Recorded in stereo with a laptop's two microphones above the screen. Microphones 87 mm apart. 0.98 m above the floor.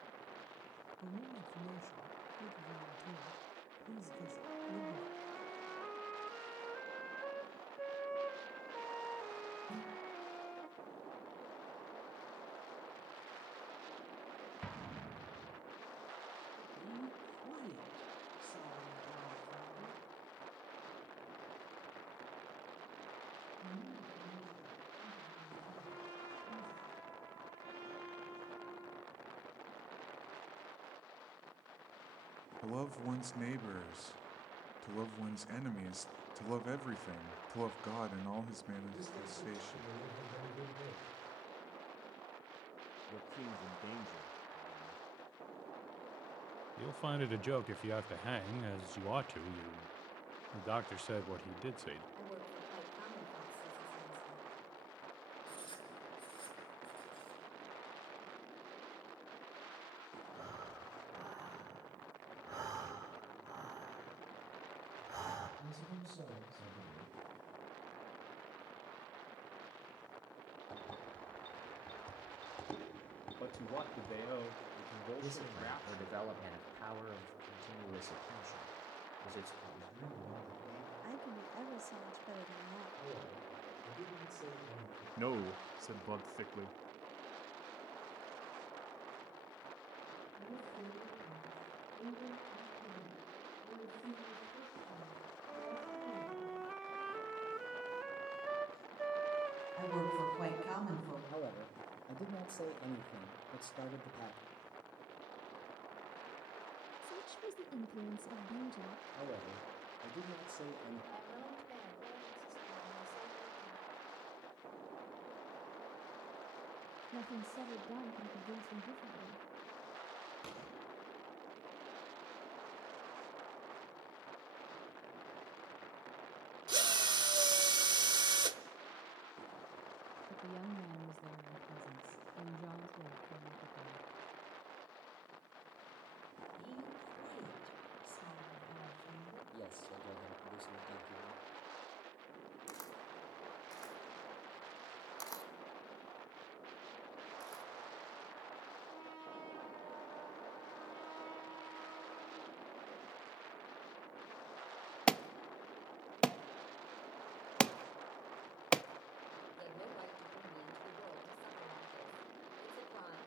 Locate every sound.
1.0 s a man speaking: 30° left (ahead or behind), 1.2 m
4.1 s a flute: 10° left (ahead or behind), 1.2 m
9.7 s a snare drum: 20° left (ahead or behind), 4 m
14.6 s an explosion: 10° left (ahead or behind), 0.6 m
16.8 s a woman speaking: 65° left (ahead or behind), 1.7 m
23.6 s a man speaking: 60° right (ahead or behind), 8.5 m
25.8 s a trumpet: 40° left (ahead or behind), 10 m
32.6 s a man speaking: centre (ahead or behind), 1.4 m
38.9 s a man speaking: 55° right (ahead or behind), 4 m
43.1 s a man speaking: 35° left (ahead or behind), 0.7 m
46.8 s a man speaking: 5° left (ahead or behind), 0.6 m
52.1 s a woman speaking: 15° right (ahead or behind), 3 m
55.5 s writing: 65° left (ahead or behind), 5.5 m
60.3 s breathing: 40° right (ahead or behind), 4.5 m
65.6 s a man speaking: 40° right (ahead or behind), 6 m
70.7 s keys jangling: 15° left (ahead or behind), 4 m
73.4 s a man speaking: 45° left (ahead or behind), 1.4 m
75.2 s a man speaking: 35° right (ahead or behind), 1.4 m
79.6 s a man speaking: 35° right (ahead or behind), 6 m
81.0 s a woman speaking: 30° right (ahead or behind), 1.4 m
83.0 s a man speaking: 5° right (ahead or behind), 4 m
85.2 s a man speaking: 45° right (ahead or behind), 0.9 m
90.4 s a woman speaking: 45° right (ahead or behind), 6.5 m
95.5 s a flute: 5° right (ahead or behind), 1.0 m
99.8 s a woman speaking: 5° right (ahead or behind), 6.5 m
101.3 s a man speaking: 60° left (ahead or behind), 1.7 m
107.0 s a woman speaking: 55° left (ahead or behind), 0.6 m
109.2 s a man speaking: 70° right (ahead or behind), 1.9 m
111.1 s a woman speaking: 10° right (ahead or behind), 5.5 m
117.1 s a woman speaking: 5° left (ahead or behind), 1.0 m
120.4 s a pop: centre (ahead or behind), 9 m
126.7 s a drill: 55° right (ahead or behind), 0.8 m
130.3 s a woman speaking: 10° left (ahead or behind), 0.9 m
136.6 s a woman speaking: 85° left, 4 m
139.5 s a man speaking: 70° left (ahead or behind), 1.6 m
142.7 s a camera shutter: 40° left (ahead or behind), 0.7 m
148.9 s a trumpet: 55° left (ahead or behind), 9 m
155.1 s an alarm: 10° left (ahead or behind), 0.6 m
159.6 s a woman speaking: 50° left (ahead or behind), 3.5 m